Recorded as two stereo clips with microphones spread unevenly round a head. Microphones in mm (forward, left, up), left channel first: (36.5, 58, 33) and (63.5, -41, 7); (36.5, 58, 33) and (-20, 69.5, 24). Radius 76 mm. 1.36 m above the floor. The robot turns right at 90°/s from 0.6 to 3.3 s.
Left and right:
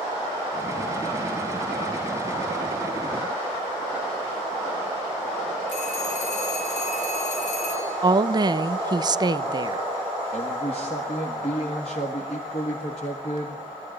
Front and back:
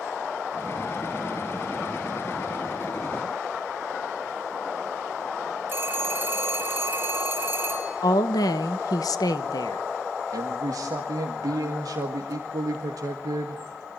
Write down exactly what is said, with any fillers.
All day he stayed there. Every sentient being shall be equally protected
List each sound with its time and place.
5.7 s a phone ringing: 115° left, 8 m
8.0 s a woman speaking: 20° right, 0.8 m
10.3 s a man speaking: 160° left, 1.6 m